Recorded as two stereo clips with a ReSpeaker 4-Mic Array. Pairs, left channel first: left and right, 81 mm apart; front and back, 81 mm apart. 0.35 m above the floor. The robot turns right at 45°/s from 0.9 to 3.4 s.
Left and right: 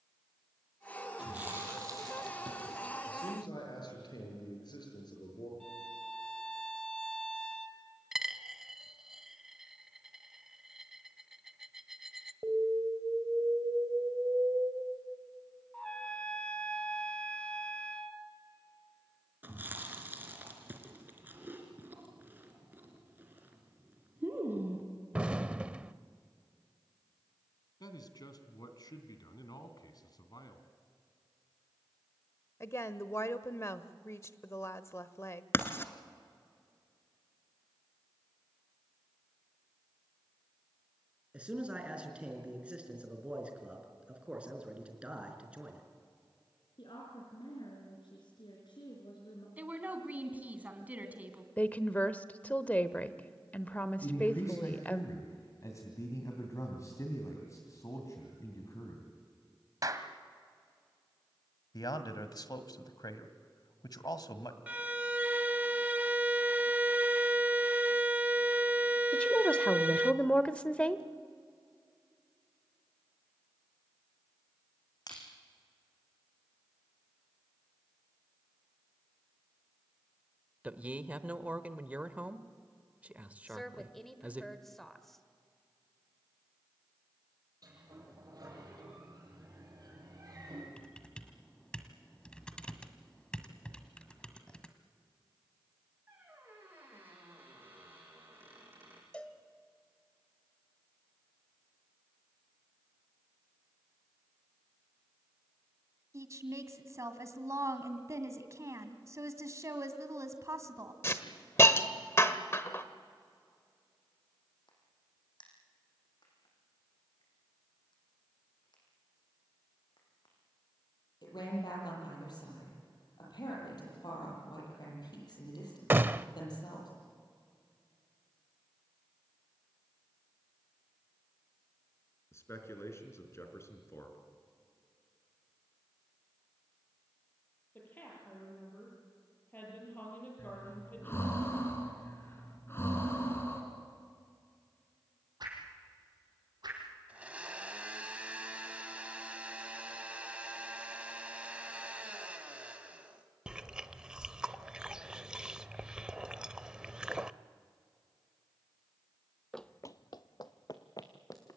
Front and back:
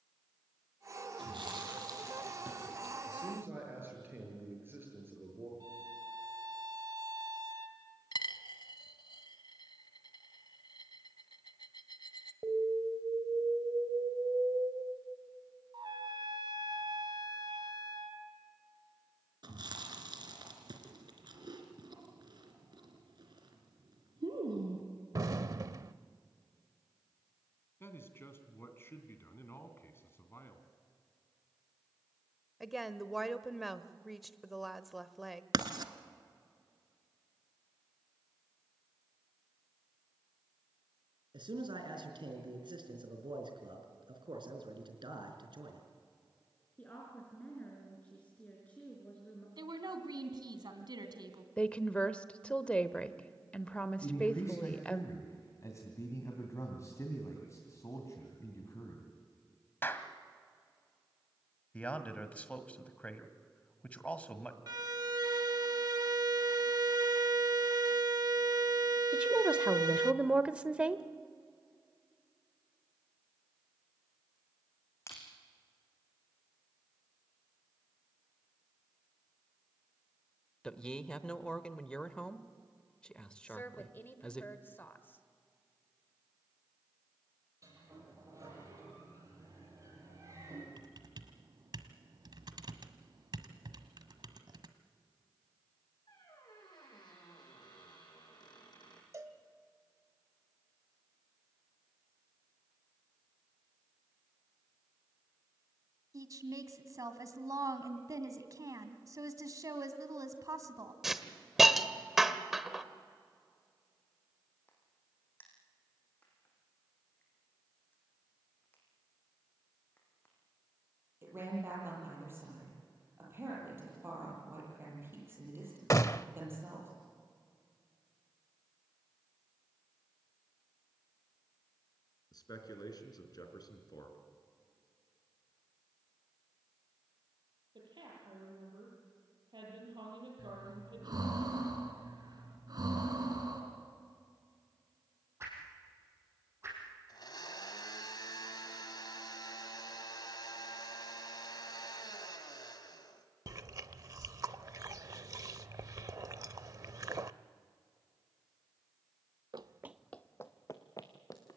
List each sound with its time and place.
1.2 s chewing: 170° right, 6 m; by 3.0 s 90° right, 6 m
3.0 s a man speaking: 100° left, 7 m; by 5.5 s 120° left, 7 m
5.6 s a violin: 165° left, 2 m
8.1 s a dropped coin: 5° right, 1.0 m
12.4 s an alarm: 145° right, 2.0 m
15.7 s a trumpet: 165° left, 1.8 m
19.4 s chewing: 155° right, 3 m
25.1 s an explosion: 160° right, 0.7 m
27.8 s a man speaking: 60° left, 2.5 m
32.6 s a woman speaking: 90° left, 0.9 m
35.5 s writing: 150° left, 1.2 m
41.3 s a man speaking: 165° right, 4 m
46.8 s a woman speaking: 75° left, 4.5 m
49.6 s a woman speaking: 160° right, 2.5 m
51.6 s a woman speaking: 50° left, 0.9 m
54.0 s a man speaking: 45° left, 3 m
59.8 s a clap: 60° right, 1.6 m
61.7 s a man speaking: 70° left, 1.7 m
64.7 s a violin: 160° right, 0.7 m
69.1 s a woman speaking: 135° left, 0.8 m
75.1 s crushing: 55° left, 4 m
80.6 s a man speaking: 55° right, 1.0 m
83.5 s a woman speaking: 5° left, 1.5 m
87.6 s a sliding door: 130° right, 9 m
90.8 s typing on a keyboard: 165° left, 1.6 m
96.1 s a squeak: 25° right, 7.5 m
99.1 s a cowbell: 160° left, 1.8 m
106.1 s a woman speaking: 140° right, 2 m
111.0 s a hiss: 100° left, 1.3 m
114.7 s a crack: 65° left, 5 m
121.2 s a woman speaking: 120° left, 10 m
125.9 s a gunshot: 35° right, 0.6 m
132.3 s a man speaking: 35° left, 3.5 m
137.8 s a woman speaking: 155° left, 8 m
140.4 s breathing: 150° left, 4 m
145.4 s a whoosh: 125° right, 5.5 m
147.1 s a blender: 20° right, 1.9 m
153.5 s chewing: 165° right, 0.6 m
159.5 s running footsteps: 175° left, 0.6 m; by 161.6 s 45° left, 2.5 m